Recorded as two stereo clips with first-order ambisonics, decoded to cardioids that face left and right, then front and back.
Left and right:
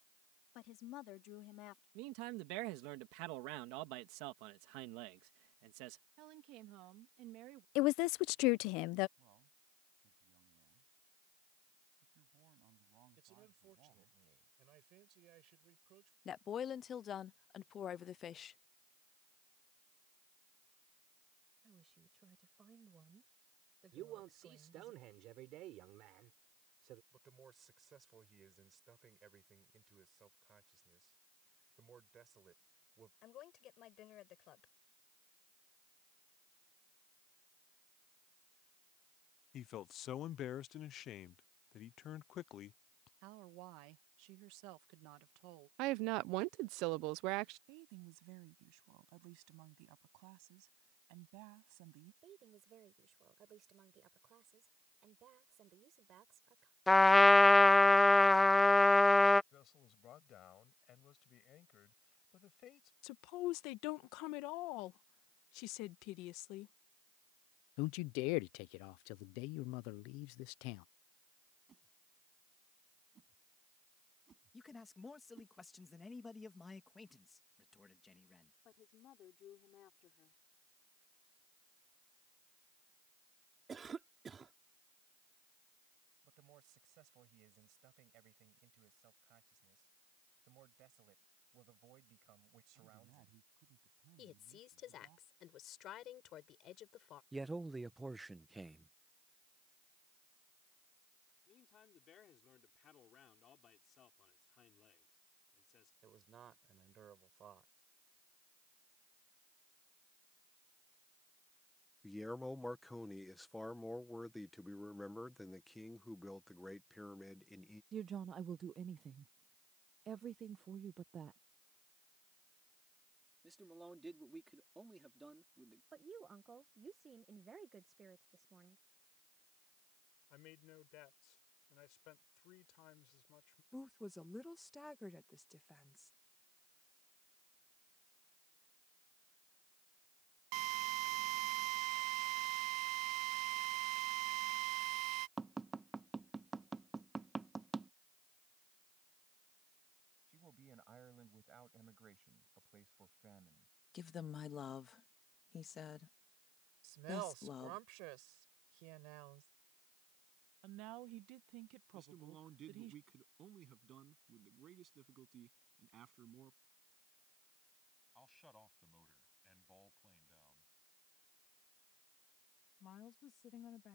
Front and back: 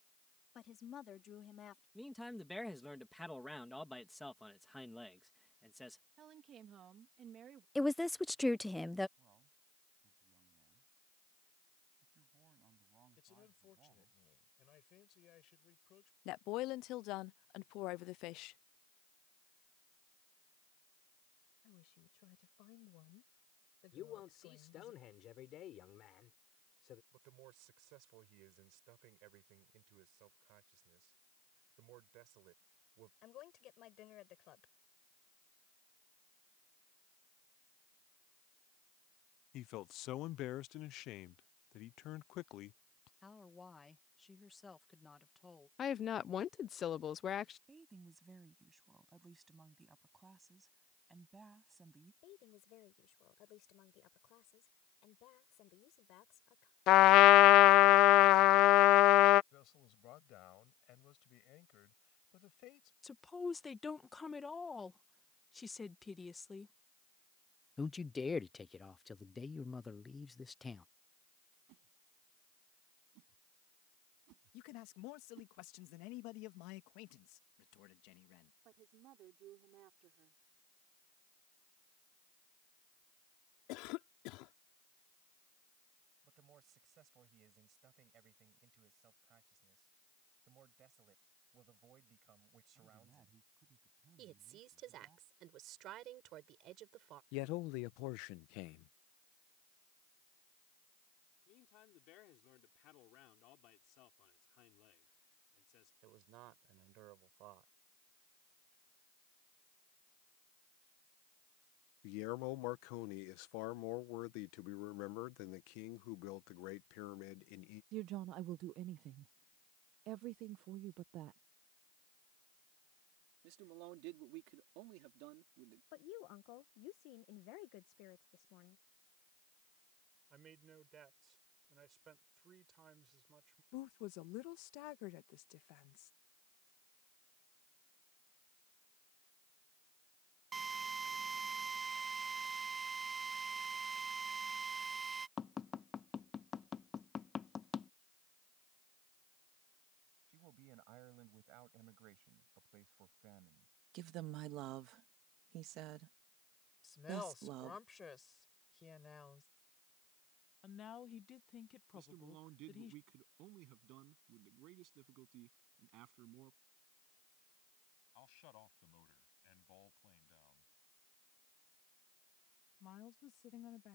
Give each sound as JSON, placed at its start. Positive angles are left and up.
{"t": 0.6, "sound": "a woman speaking", "azimuth_deg": 60}
{"t": 1.9, "sound": "a man speaking", "azimuth_deg": -90}
{"t": 6.2, "sound": "a woman speaking", "azimuth_deg": -125}
{"t": 7.8, "sound": "a woman speaking", "azimuth_deg": 85}
{"t": 9.2, "sound": "a man speaking", "azimuth_deg": -125}
{"t": 13.2, "sound": "a man speaking", "azimuth_deg": -50}
{"t": 16.2, "sound": "a woman speaking", "azimuth_deg": 30}
{"t": 21.6, "sound": "a woman speaking", "azimuth_deg": -20}
{"t": 23.9, "sound": "a man speaking", "azimuth_deg": -50}
{"t": 27.1, "sound": "a man speaking", "azimuth_deg": -155}
{"t": 33.2, "sound": "a woman speaking", "azimuth_deg": 45}
{"t": 39.5, "sound": "a man speaking", "azimuth_deg": 40}
{"t": 43.2, "sound": "a woman speaking", "azimuth_deg": -75}
{"t": 45.8, "sound": "a woman speaking", "azimuth_deg": -65}
{"t": 47.7, "sound": "a woman speaking", "azimuth_deg": -105}
{"t": 52.2, "sound": "a woman speaking", "azimuth_deg": -35}
{"t": 56.9, "sound": "a trumpet", "azimuth_deg": 10}
{"t": 59.5, "sound": "a man speaking", "azimuth_deg": 40}
{"t": 63.0, "sound": "a woman speaking", "azimuth_deg": 75}
{"t": 67.8, "sound": "a man speaking", "azimuth_deg": 80}
{"t": 71.7, "sound": "a whoosh", "azimuth_deg": -155}
{"t": 74.5, "sound": "a man speaking", "azimuth_deg": 15}
{"t": 78.7, "sound": "a woman speaking", "azimuth_deg": 140}
{"t": 83.7, "sound": "a cough", "azimuth_deg": -20}
{"t": 86.2, "sound": "a man speaking", "azimuth_deg": -125}
{"t": 92.8, "sound": "a man speaking", "azimuth_deg": -120}
{"t": 94.2, "sound": "a woman speaking", "azimuth_deg": 140}
{"t": 97.3, "sound": "a man speaking", "azimuth_deg": -5}
{"t": 101.5, "sound": "a man speaking", "azimuth_deg": 35}
{"t": 106.0, "sound": "a man speaking", "azimuth_deg": -150}
{"t": 112.0, "sound": "a man speaking", "azimuth_deg": 5}
{"t": 117.9, "sound": "a woman speaking", "azimuth_deg": -150}
{"t": 123.4, "sound": "a man speaking", "azimuth_deg": -175}
{"t": 125.9, "sound": "a woman speaking", "azimuth_deg": -20}
{"t": 130.3, "sound": "a man speaking", "azimuth_deg": 120}
{"t": 133.7, "sound": "a woman speaking", "azimuth_deg": 5}
{"t": 140.5, "sound": "a drill", "azimuth_deg": -105}
{"t": 145.4, "sound": "tapping", "azimuth_deg": -30}
{"t": 150.3, "sound": "a man speaking", "azimuth_deg": -155}
{"t": 153.9, "sound": "a woman speaking", "azimuth_deg": 150}
{"t": 156.8, "sound": "a woman speaking", "azimuth_deg": -75}
{"t": 160.6, "sound": "a woman speaking", "azimuth_deg": -60}
{"t": 161.9, "sound": "a man speaking", "azimuth_deg": -145}
{"t": 168.2, "sound": "a man speaking", "azimuth_deg": 5}
{"t": 172.8, "sound": "a woman speaking", "azimuth_deg": 40}